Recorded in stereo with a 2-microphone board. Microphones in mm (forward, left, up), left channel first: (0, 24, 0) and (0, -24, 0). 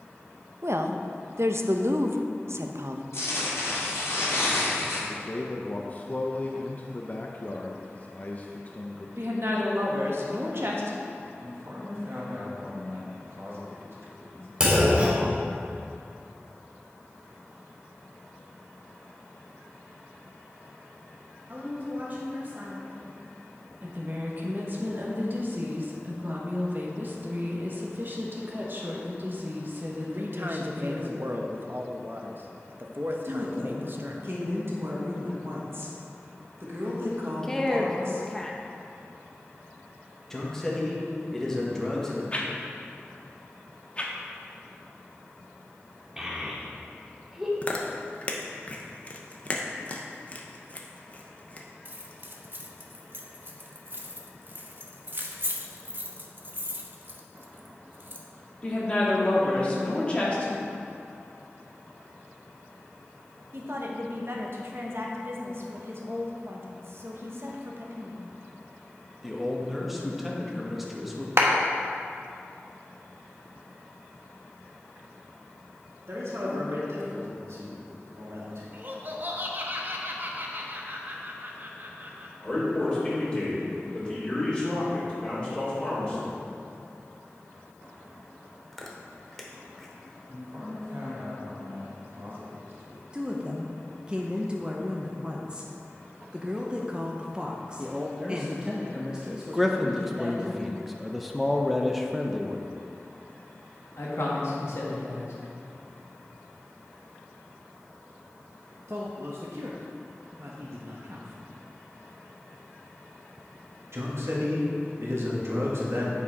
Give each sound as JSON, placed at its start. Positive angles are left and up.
{"t": 0.6, "sound": "a woman speaking", "side_deg": -65, "distance_m": 0.5}
{"t": 3.1, "sound": "tearing paper", "side_deg": 80, "distance_m": 2.5}
{"t": 5.1, "sound": "a man speaking", "side_deg": 30, "distance_m": 0.6}
{"t": 9.2, "sound": "a woman speaking", "side_deg": -55, "distance_m": 1.1}
{"t": 11.4, "sound": "a man speaking", "side_deg": -55, "distance_m": 1.7}
{"t": 14.6, "sound": "a clunk", "side_deg": -20, "distance_m": 2.0}
{"t": 21.5, "sound": "a woman speaking", "side_deg": -35, "distance_m": 1.4}
{"t": 23.8, "sound": "a woman speaking", "side_deg": -45, "distance_m": 1.0}
{"t": 30.1, "sound": "a man speaking", "side_deg": -45, "distance_m": 0.7}
{"t": 33.2, "sound": "a woman speaking", "side_deg": -55, "distance_m": 1.2}
{"t": 37.4, "sound": "a woman speaking", "side_deg": 10, "distance_m": 0.6}
{"t": 40.3, "sound": "a man speaking", "side_deg": 10, "distance_m": 1.4}
{"t": 42.3, "sound": "a whoosh", "side_deg": 25, "distance_m": 0.8}
{"t": 46.2, "sound": "a child speaking", "side_deg": -15, "distance_m": 1.6}
{"t": 47.6, "sound": "chewing", "side_deg": 30, "distance_m": 0.7}
{"t": 51.9, "sound": "keys jangling", "side_deg": -45, "distance_m": 0.8}
{"t": 58.6, "sound": "a woman speaking", "side_deg": 25, "distance_m": 1.8}
{"t": 63.5, "sound": "a woman speaking", "side_deg": -55, "distance_m": 1.1}
{"t": 69.2, "sound": "a man speaking", "side_deg": 0, "distance_m": 1.1}
{"t": 71.4, "sound": "a clap", "side_deg": -65, "distance_m": 0.9}
{"t": 76.1, "sound": "a man speaking", "side_deg": -75, "distance_m": 2.0}
{"t": 78.7, "sound": "laughter", "side_deg": -45, "distance_m": 1.1}
{"t": 82.4, "sound": "a man speaking", "side_deg": 25, "distance_m": 2.5}
{"t": 88.7, "sound": "chewing", "side_deg": 5, "distance_m": 1.0}
{"t": 90.3, "sound": "a man speaking", "side_deg": -50, "distance_m": 2.5}
{"t": 93.1, "sound": "a woman speaking", "side_deg": -20, "distance_m": 0.6}
{"t": 97.8, "sound": "a man speaking", "side_deg": -10, "distance_m": 0.7}
{"t": 99.5, "sound": "a man speaking", "side_deg": 0, "distance_m": 0.5}
{"t": 104.0, "sound": "a man speaking", "side_deg": 70, "distance_m": 1.7}
{"t": 108.9, "sound": "a man speaking", "side_deg": -70, "distance_m": 0.7}
{"t": 113.9, "sound": "a man speaking", "side_deg": -65, "distance_m": 1.5}